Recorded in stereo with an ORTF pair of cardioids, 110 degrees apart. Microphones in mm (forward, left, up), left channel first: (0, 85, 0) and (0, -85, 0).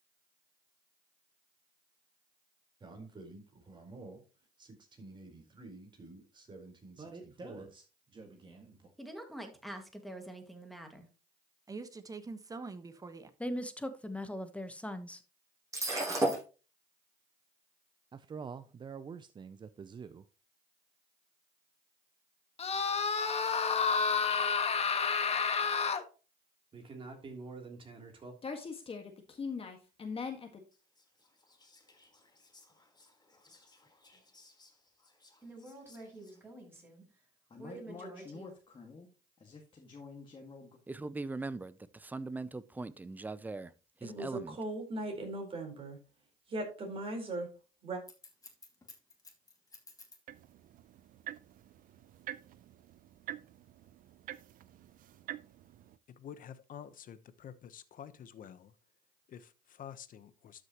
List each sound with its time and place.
2.8 s a man speaking: 25° right, 4.5 m
7.0 s a man speaking: 30° right, 1.9 m
9.0 s a woman speaking: straight ahead, 2.0 m
11.7 s a woman speaking: 20° right, 1.3 m
13.4 s a woman speaking: 5° left, 1.1 m
15.7 s breaking glass: 20° right, 5.5 m
18.1 s a man speaking: 25° right, 0.5 m
22.6 s a scream: 40° left, 1.6 m
26.7 s a man speaking: 30° right, 3 m
28.4 s a woman speaking: 35° left, 1.7 m
30.7 s whispering: 25° left, 4 m
35.4 s a woman speaking: 15° right, 7.5 m
37.5 s a man speaking: 30° left, 2.0 m
40.9 s a man speaking: 10° right, 0.5 m
44.0 s a woman speaking: 35° right, 4.5 m
48.1 s scissors: 20° left, 2.5 m
50.3 s ticking: 55° right, 0.6 m
56.1 s a man speaking: 55° left, 1.0 m